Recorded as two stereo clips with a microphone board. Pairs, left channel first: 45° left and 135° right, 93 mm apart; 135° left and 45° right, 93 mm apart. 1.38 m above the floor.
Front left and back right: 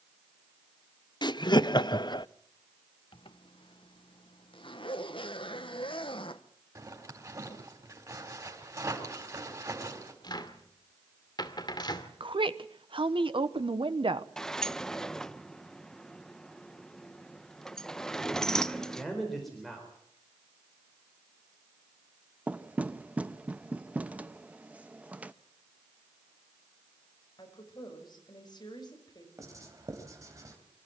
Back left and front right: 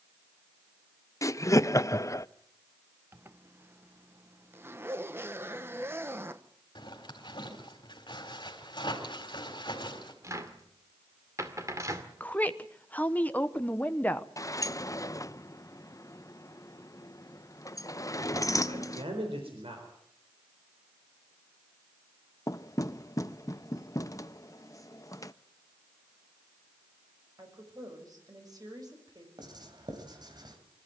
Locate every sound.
1.2 s laughter: 80° left, 0.5 m
3.1 s a zipper: 20° left, 0.9 m
6.8 s a zipper: 175° left, 4 m
10.2 s a cupboard door: 10° left, 2.0 m
12.2 s a woman speaking: 150° right, 1.0 m
14.4 s a sliding door: 125° left, 0.5 m
18.6 s a man speaking: 45° right, 4.5 m
22.5 s knocking: 160° left, 0.7 m
27.4 s a woman speaking: 5° left, 5.5 m
29.4 s writing: 85° right, 3.5 m